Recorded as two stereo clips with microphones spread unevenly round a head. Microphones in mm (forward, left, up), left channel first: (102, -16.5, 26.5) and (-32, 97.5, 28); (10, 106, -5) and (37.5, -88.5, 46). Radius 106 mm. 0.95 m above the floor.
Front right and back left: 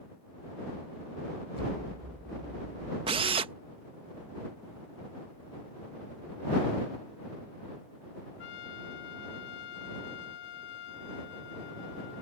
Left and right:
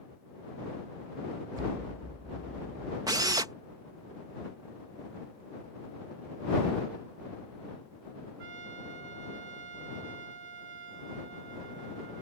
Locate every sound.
1.6 s an explosion: 155° right
3.1 s a drill: 160° right
8.4 s a trumpet: 55° right